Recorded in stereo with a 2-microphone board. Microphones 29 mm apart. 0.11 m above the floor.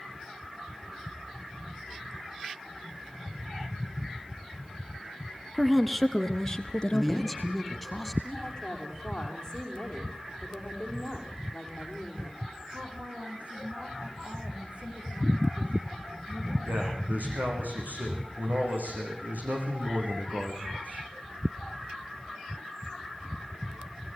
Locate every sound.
5.5 s a woman speaking: 10° right (ahead or behind), 1.1 m; by 7.3 s 40° left (ahead or behind), 1.3 m
6.9 s a man speaking: 5° left (ahead or behind), 3.5 m
8.2 s a woman speaking: 20° left (ahead or behind), 6.5 m
12.7 s a woman speaking: 50° right (ahead or behind), 6.5 m
16.6 s a man speaking: 80° right, 7.5 m